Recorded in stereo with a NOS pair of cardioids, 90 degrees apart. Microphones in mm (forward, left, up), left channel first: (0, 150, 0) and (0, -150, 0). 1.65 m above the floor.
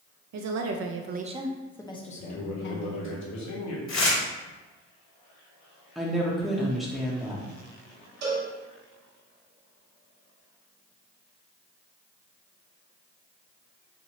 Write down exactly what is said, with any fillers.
Here's a letter for you, Felicia, said Mister Stern. What a letter to receive you. I never could understand that.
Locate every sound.
0.3 s a woman speaking: 70° right, 0.8 m; by 3.2 s 45° left, 1.2 m
2.2 s a man speaking: 65° left, 1.2 m
3.9 s tearing paper: 45° left, 1.3 m
6.0 s a woman speaking: straight ahead, 0.8 m
8.2 s a cowbell: 65° right, 1.3 m